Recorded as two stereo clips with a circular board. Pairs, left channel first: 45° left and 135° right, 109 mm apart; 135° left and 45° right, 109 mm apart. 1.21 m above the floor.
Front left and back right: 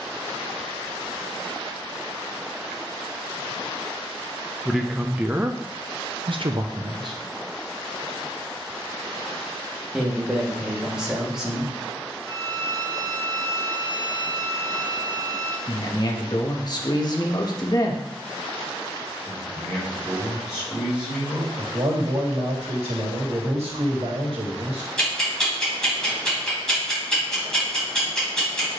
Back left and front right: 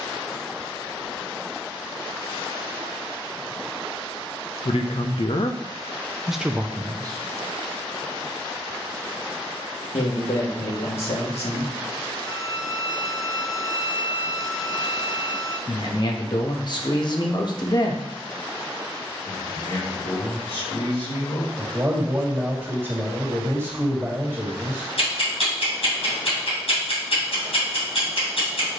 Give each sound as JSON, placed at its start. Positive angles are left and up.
{"t": 4.7, "sound": "a man speaking", "azimuth_deg": 135, "distance_m": 1.0}
{"t": 9.9, "sound": "a man speaking", "azimuth_deg": 140, "distance_m": 2.0}
{"t": 12.2, "sound": "a violin", "azimuth_deg": 105, "distance_m": 2.5}
{"t": 15.7, "sound": "a man speaking", "azimuth_deg": 90, "distance_m": 1.2}
{"t": 19.3, "sound": "a man speaking", "azimuth_deg": 140, "distance_m": 3.5}
{"t": 21.6, "sound": "a man speaking", "azimuth_deg": -115, "distance_m": 2.0}
{"t": 25.0, "sound": "ticking", "azimuth_deg": 125, "distance_m": 3.0}